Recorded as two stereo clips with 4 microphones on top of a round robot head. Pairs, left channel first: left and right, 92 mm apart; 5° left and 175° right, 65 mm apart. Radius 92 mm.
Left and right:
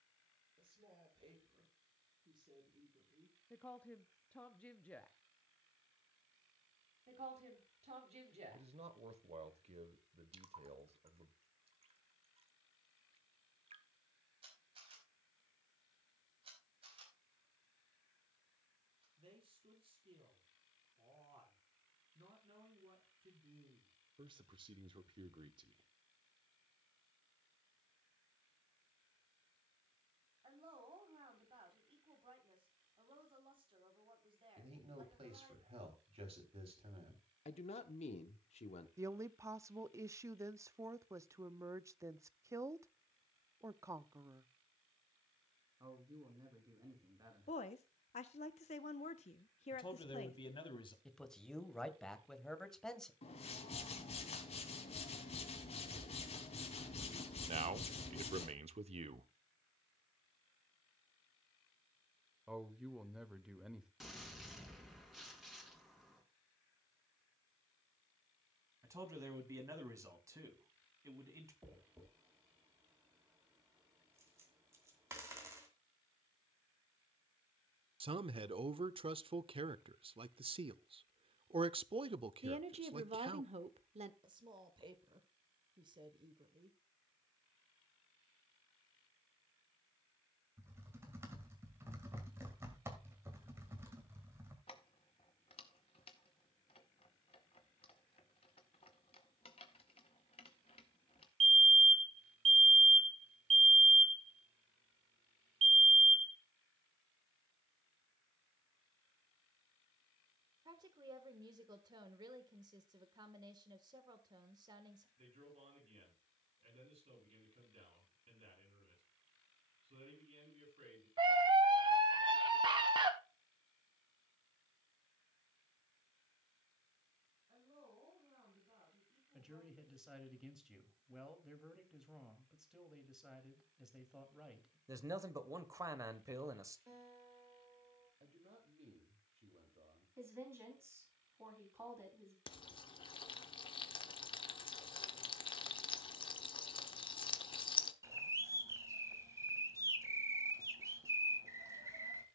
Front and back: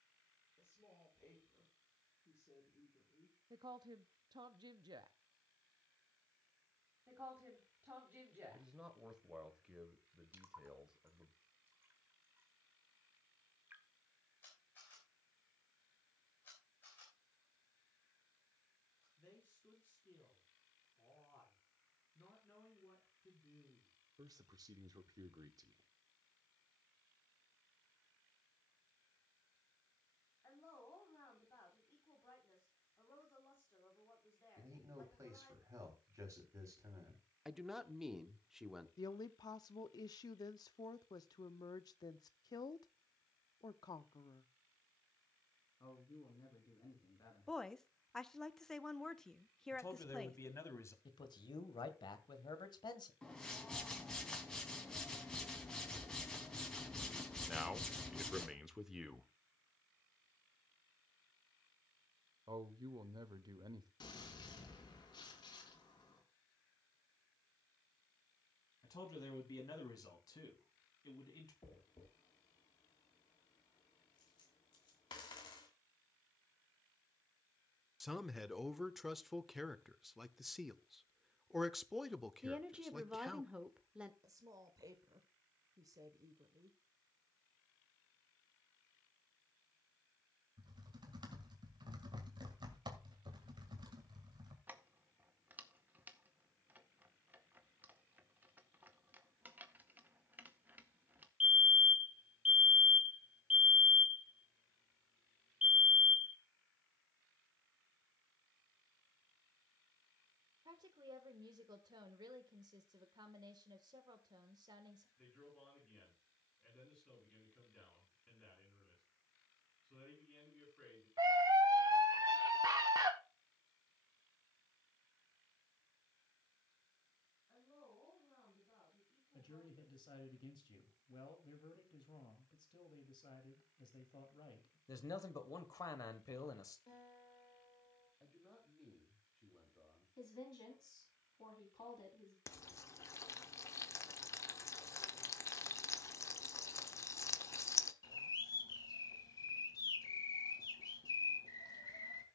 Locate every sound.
0.6 s a woman speaking: 60° right, 6 m; by 3.4 s 45° right, 5 m
3.5 s a woman speaking: 170° left, 0.6 m
7.1 s a woman speaking: 105° right, 3.5 m
8.5 s a man speaking: 95° right, 1.3 m
10.3 s a splash: 110° right, 1.0 m
14.4 s a camera shutter: 65° right, 4 m
19.2 s a man speaking: 60° right, 4.5 m
24.2 s a man speaking: 135° right, 1.0 m
30.4 s a woman speaking: 55° right, 4 m
34.6 s a man speaking: 120° right, 3 m
37.5 s a man speaking: 100° left, 1.0 m
39.0 s a woman speaking: 30° right, 0.5 m
45.8 s a man speaking: 40° right, 3.5 m
47.5 s a woman speaking: 90° left, 0.7 m
49.7 s a man speaking: 55° left, 2 m
51.0 s a man speaking: 5° left, 1.6 m
53.2 s a whoosh: 85° left, 3 m
57.5 s a man speaking: 90° right, 0.9 m
62.5 s a man speaking: 175° right, 0.8 m
64.0 s a gunshot: 5° right, 3.5 m
68.8 s a man speaking: 30° right, 2.5 m
71.6 s a dropped coin: 30° right, 2.5 m
78.0 s a man speaking: 90° right, 0.6 m
82.4 s a woman speaking: 95° right, 0.9 m
84.2 s a woman speaking: 135° right, 1.2 m
90.6 s typing on a keyboard: 160° right, 2 m
94.7 s keys jangling: 130° left, 0.6 m
101.4 s a fire alarm: 95° right, 3.5 m
110.7 s a woman speaking: 145° right, 1.5 m
115.2 s a man speaking: 75° right, 6 m
121.2 s a scream: 135° right, 0.7 m
127.5 s a woman speaking: 55° right, 7.5 m
129.3 s a man speaking: 5° right, 3 m
134.9 s a man speaking: 35° right, 1.3 m
136.9 s a guitar: 35° right, 7.5 m
138.2 s a man speaking: 80° right, 2.5 m
140.2 s a woman speaking: 25° right, 3 m
142.5 s frying: 55° left, 0.9 m
148.0 s a bird: 30° right, 2.0 m